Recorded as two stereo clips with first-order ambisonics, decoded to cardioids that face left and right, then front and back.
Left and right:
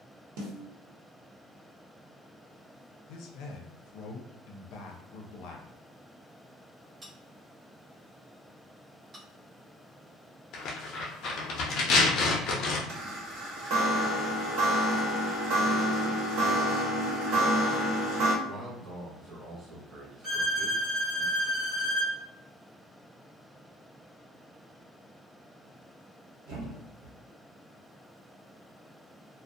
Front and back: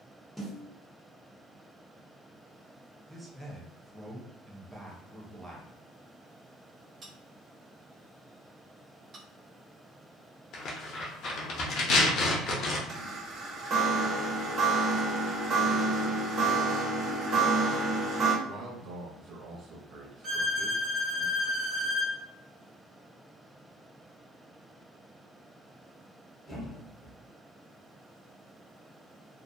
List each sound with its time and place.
0.4 s a snare drum: 90° right, 0.8 m
3.1 s a man speaking: 95° left, 0.6 m
7.0 s a bell: 140° right, 1.0 m
10.5 s tearing paper: 45° left, 0.6 m
12.9 s a chime: 125° right, 0.7 m
18.4 s a man speaking: 160° right, 0.7 m
20.2 s a violin: 130° right, 0.7 m
26.5 s a thud: 70° right, 1.0 m